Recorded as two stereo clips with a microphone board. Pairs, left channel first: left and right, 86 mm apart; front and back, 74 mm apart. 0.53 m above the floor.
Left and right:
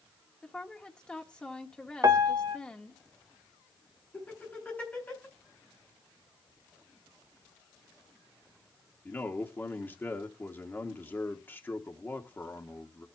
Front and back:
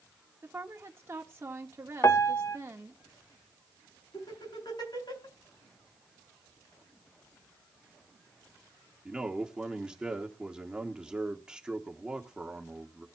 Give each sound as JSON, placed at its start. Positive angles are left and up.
{"t": 0.4, "sound": "a woman speaking", "azimuth_deg": 160, "distance_m": 1.2}
{"t": 2.0, "sound": "a piano", "azimuth_deg": -45, "distance_m": 1.0}
{"t": 4.1, "sound": "laughter", "azimuth_deg": 20, "distance_m": 7.0}
{"t": 9.1, "sound": "a man speaking", "azimuth_deg": 115, "distance_m": 1.2}